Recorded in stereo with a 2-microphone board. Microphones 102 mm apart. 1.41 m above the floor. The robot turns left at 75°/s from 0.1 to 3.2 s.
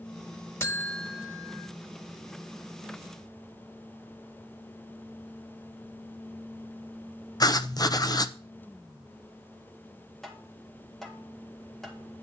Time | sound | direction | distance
0.6 | a buzzer | 25° left | 0.9 m
7.4 | writing | 40° left (ahead or behind) | 0.6 m
10.2 | tapping | 5° left (ahead or behind) | 1.8 m